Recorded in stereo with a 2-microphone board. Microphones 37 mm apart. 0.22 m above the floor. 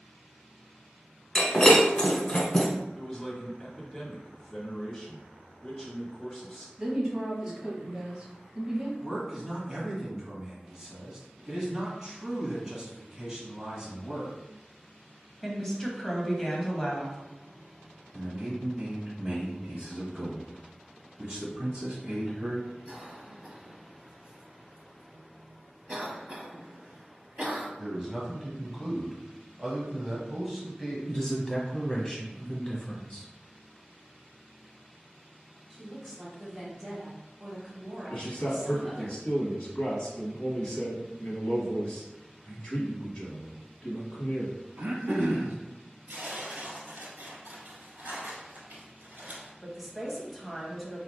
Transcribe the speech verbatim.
It was like an epidemic of veneration, which in the course of... Then he tore off his coat and guys and began. Work is not everything to a man, he says. It is not true that justification lies in work. And Mister Crow began to laugh. And the maiden named many pieces of gold, which the princess paid her. There is nothing to conclude, other than that most of the page. It is a declaration of indifference. She looks like the vendetta or the Camorra. But she sat perfectly still in his grasp and only said in a low voice, I entreat you, good gentlemen, do not come near. But the space of time between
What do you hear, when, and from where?
1.4 s breaking glass: 25° left (ahead or behind), 1.0 m
3.0 s a man speaking: 15° left (ahead or behind), 1.1 m
6.8 s a woman speaking: 25° right (ahead or behind), 1.4 m
9.0 s a man speaking: 15° right (ahead or behind), 1.7 m
15.4 s a woman speaking: 15° left (ahead or behind), 0.9 m
18.1 s a man speaking: 25° right (ahead or behind), 1.6 m
22.9 s a cough: 35° right (ahead or behind), 1.1 m
27.8 s a man speaking: 10° right (ahead or behind), 1.3 m
31.1 s a man speaking: 20° left (ahead or behind), 1.1 m
35.7 s a woman speaking: 10° right (ahead or behind), 1.4 m
38.1 s a man speaking: 40° left (ahead or behind), 1.3 m
44.8 s throat clearing: 60° right (ahead or behind), 0.6 m
46.1 s tearing paper: 55° right (ahead or behind), 1.2 m
49.6 s a woman speaking: 10° right (ahead or behind), 0.9 m